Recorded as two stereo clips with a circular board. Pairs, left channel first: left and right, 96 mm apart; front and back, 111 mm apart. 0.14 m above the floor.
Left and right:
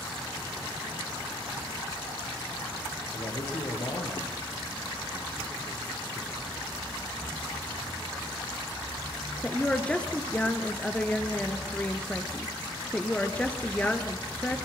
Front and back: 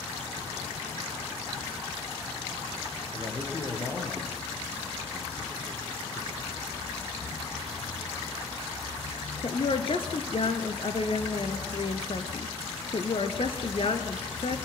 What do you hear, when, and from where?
3.1 s a man speaking: 55° left, 4 m
9.4 s a woman speaking: 15° left, 1.9 m